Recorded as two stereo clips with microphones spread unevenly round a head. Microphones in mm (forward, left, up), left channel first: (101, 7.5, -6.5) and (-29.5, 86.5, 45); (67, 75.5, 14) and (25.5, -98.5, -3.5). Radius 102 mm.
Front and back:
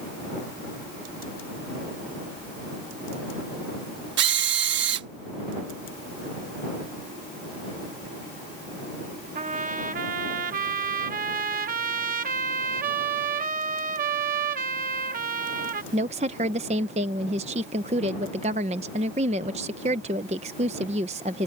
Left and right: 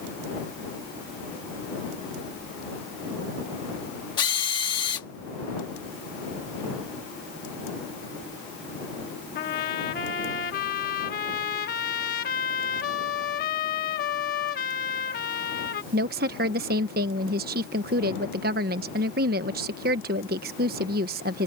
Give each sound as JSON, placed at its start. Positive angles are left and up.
{"t": 4.2, "sound": "a drill", "azimuth_deg": 150}
{"t": 9.3, "sound": "a trumpet", "azimuth_deg": 125}
{"t": 15.9, "sound": "a woman speaking", "azimuth_deg": -150}